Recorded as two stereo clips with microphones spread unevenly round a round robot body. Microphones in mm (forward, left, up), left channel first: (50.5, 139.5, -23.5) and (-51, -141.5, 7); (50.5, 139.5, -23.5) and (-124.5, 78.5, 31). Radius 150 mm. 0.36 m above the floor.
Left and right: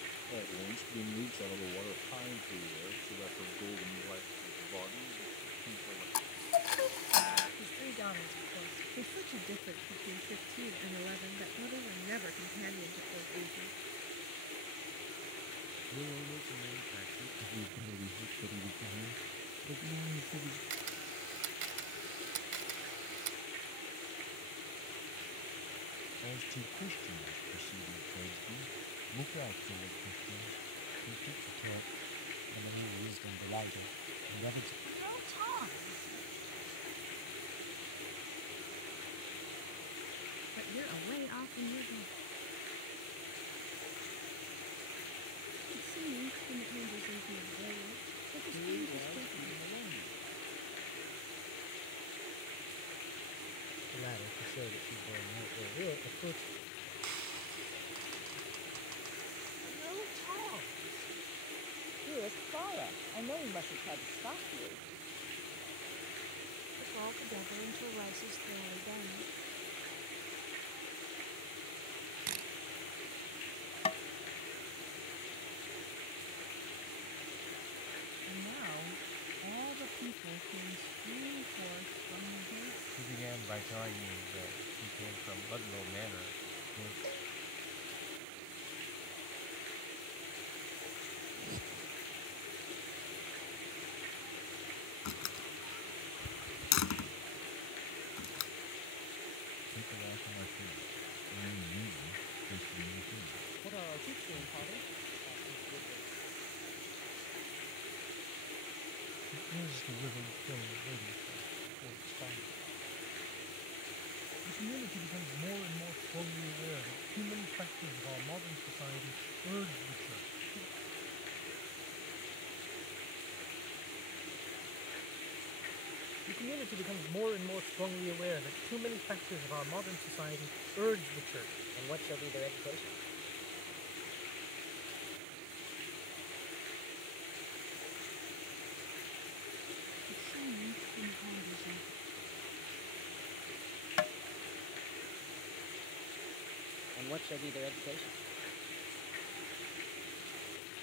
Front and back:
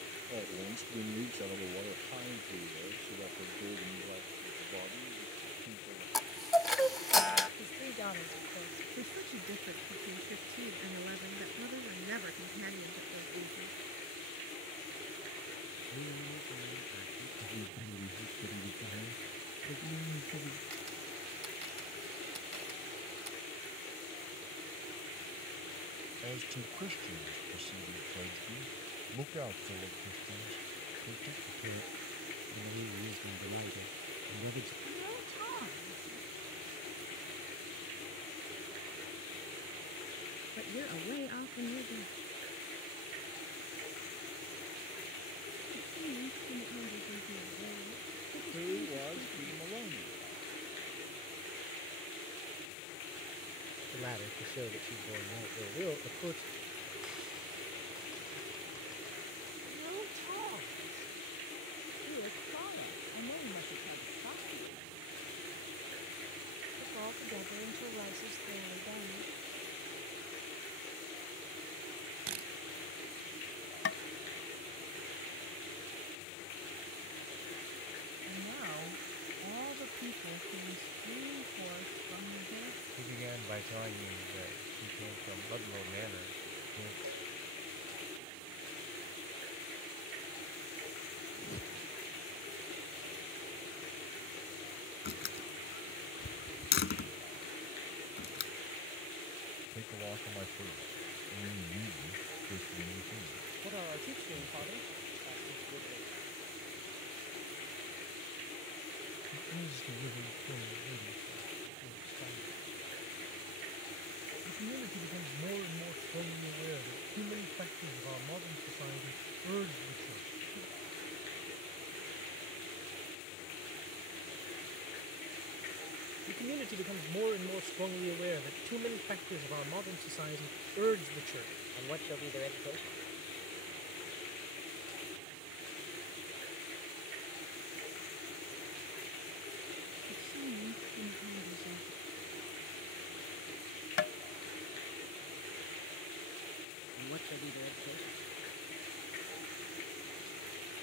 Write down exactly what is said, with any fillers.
At once, we reach out of the water pine tree there, so that's a golden black body with pink over. His three daughters, of course, were such a difference between fifteen and eleven that mother were never companions at those ages. As to Christians, proceeded Crosby, look out, fellow Christians. They took the point in the new wisdom of Elijah and never took no time. But you're away off in your day. It seems when it wanders into your way, who was Peter Maloney? The latter, to show that she's born out there, will, of course. No time. Dearest Clara, I know you must have tried to stop you. It's all together until Rice is thoroughly done. And now, all the people came streaming forth from the gate. He began by telling me that he came from Ludlow Manor. Yes. Take a walk on my foot. And you, this new thing. What are our troops doing, Father? Is the river flowing ready for its fire? The community becomes more and more strongly aware that human factors of our modern society urge the church. The community becomes more and more strongly aware that too many factors of our modern society urge the church. And what shall be their education? And what shall be their education?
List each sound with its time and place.
0.3 s a man speaking: 140° left; by 6.0 s 155° left
6.1 s a chime: 105° left
7.6 s a woman speaking: 30° left
9.0 s a woman speaking: 170° right
15.9 s a man speaking: 15° right
17.4 s a man speaking: 40° right
20.7 s a camera shutter: 85° right
26.2 s a man speaking: 130° left
31.5 s a man speaking: 130° right
34.8 s a woman speaking: 105° right
40.6 s a woman speaking: 55° left
45.7 s a woman speaking: 45° right
48.5 s a man speaking: 115° left
53.9 s a man speaking: 95° left
57.0 s frying: 75° right
59.6 s a woman speaking: 175° left
62.1 s a woman speaking: 25° right
66.8 s a woman speaking: 135° right
72.3 s a camera shutter: 155° right
73.8 s tapping: straight ahead
78.3 s a woman speaking: 160° right
83.0 s a man speaking: 155° left
87.0 s a cowbell: 130° right
91.4 s a whoosh: 45° right
95.0 s a door slam: 35° left
99.7 s a man speaking: 105° left
103.6 s a man speaking: 140° left
109.3 s a man speaking: 10° right
114.5 s a man speaking: 170° left
126.3 s a man speaking: 160° left
131.8 s a man speaking: 15° left
140.1 s a woman speaking: 150° right
144.0 s tapping: 35° left
147.0 s a man speaking: 25° right